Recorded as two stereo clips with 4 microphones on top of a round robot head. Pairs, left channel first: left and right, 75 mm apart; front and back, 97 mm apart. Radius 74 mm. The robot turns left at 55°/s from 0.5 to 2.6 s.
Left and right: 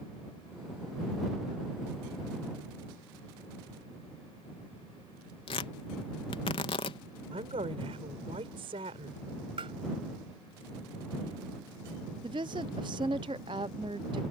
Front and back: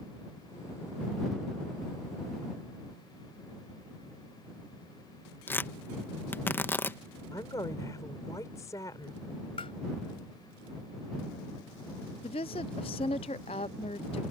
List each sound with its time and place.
5.5 s tearing paper: 65° left
7.3 s a woman speaking: 70° right
9.6 s tapping: 50° right
12.2 s a woman speaking: 45° right